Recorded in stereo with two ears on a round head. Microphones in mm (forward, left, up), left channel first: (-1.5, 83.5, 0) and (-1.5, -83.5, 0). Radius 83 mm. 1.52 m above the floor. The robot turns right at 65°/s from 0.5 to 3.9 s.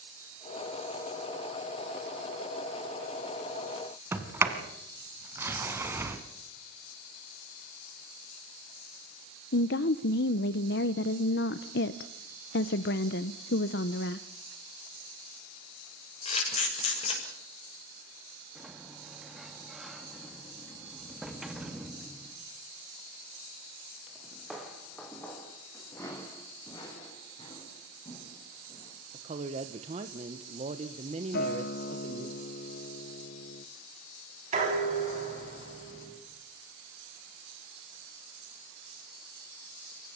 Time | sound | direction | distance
4.1 | a sliding door | 15° right (ahead or behind) | 2.5 m
9.5 | a woman speaking | 60° left (ahead or behind) | 0.8 m
16.2 | a camera shutter | 30° left (ahead or behind) | 6 m
18.6 | a sliding door | centre (ahead or behind) | 2.5 m
24.1 | footsteps | 5° right (ahead or behind) | 3 m
29.1 | a woman speaking | 35° right (ahead or behind) | 1.1 m
31.3 | a guitar | 55° left (ahead or behind) | 0.9 m
34.5 | dishes clattering | 40° right (ahead or behind) | 9 m